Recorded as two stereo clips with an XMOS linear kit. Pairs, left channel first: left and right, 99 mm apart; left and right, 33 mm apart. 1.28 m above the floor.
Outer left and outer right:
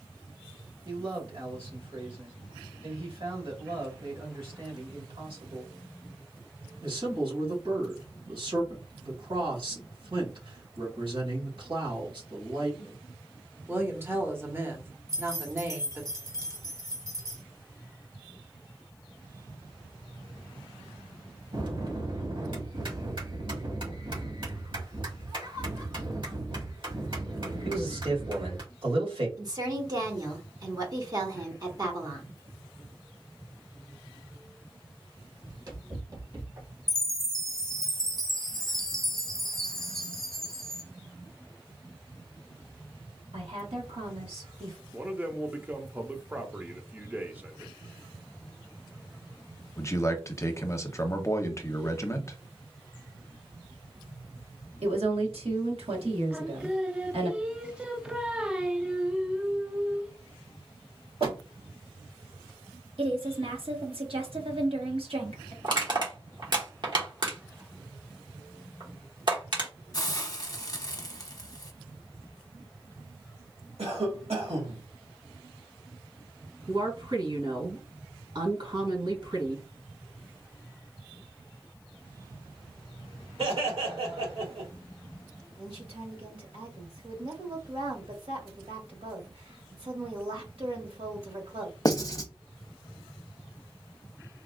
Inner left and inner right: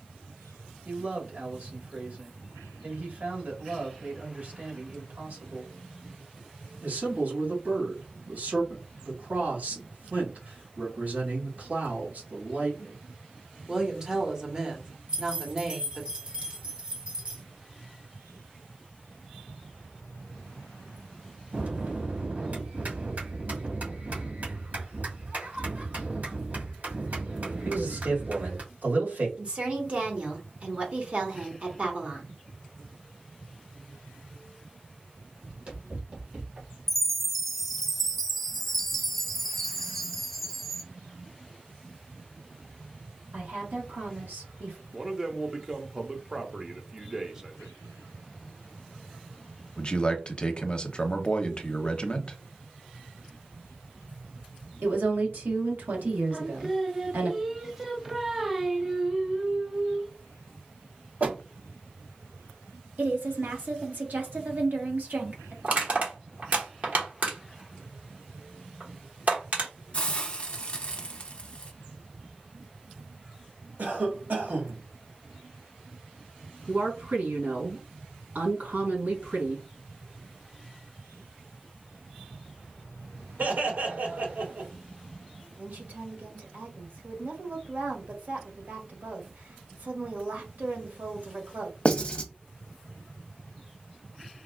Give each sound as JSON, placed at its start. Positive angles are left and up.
{"t": 0.8, "sound": "a man speaking", "side_deg": -65, "distance_m": 1.5}
{"t": 6.8, "sound": "a man speaking", "side_deg": -65, "distance_m": 2.5}
{"t": 13.7, "sound": "a woman speaking", "side_deg": -25, "distance_m": 1.1}
{"t": 15.1, "sound": "keys jangling", "side_deg": -35, "distance_m": 1.2}
{"t": 21.5, "sound": "a bell", "side_deg": -60, "distance_m": 1.8}
{"t": 27.6, "sound": "a man speaking", "side_deg": -85, "distance_m": 2.5}
{"t": 29.4, "sound": "a woman speaking", "side_deg": -40, "distance_m": 1.1}
{"t": 35.4, "sound": "running footsteps", "side_deg": -35, "distance_m": 1.6}
{"t": 36.9, "sound": "a chime", "side_deg": 5, "distance_m": 0.5}
{"t": 43.3, "sound": "a woman speaking", "side_deg": -80, "distance_m": 1.6}
{"t": 44.9, "sound": "a man speaking", "side_deg": -20, "distance_m": 0.7}
{"t": 49.8, "sound": "a man speaking", "side_deg": 30, "distance_m": 0.7}
{"t": 54.8, "sound": "a woman speaking", "side_deg": -80, "distance_m": 1.2}
{"t": 56.3, "sound": "singing", "side_deg": -10, "distance_m": 0.5}
{"t": 61.2, "sound": "a door slam", "side_deg": -75, "distance_m": 2.0}
{"t": 63.0, "sound": "a woman speaking", "side_deg": -70, "distance_m": 1.1}
{"t": 65.6, "sound": "crushing", "side_deg": -50, "distance_m": 1.3}
{"t": 69.9, "sound": "a hiss", "side_deg": 40, "distance_m": 0.7}
{"t": 73.8, "sound": "a cough", "side_deg": -85, "distance_m": 1.9}
{"t": 76.7, "sound": "a woman speaking", "side_deg": -60, "distance_m": 2.5}
{"t": 83.4, "sound": "laughter", "side_deg": -85, "distance_m": 2.5}
{"t": 85.6, "sound": "a woman speaking", "side_deg": -70, "distance_m": 1.6}
{"t": 91.8, "sound": "writing", "side_deg": 40, "distance_m": 0.7}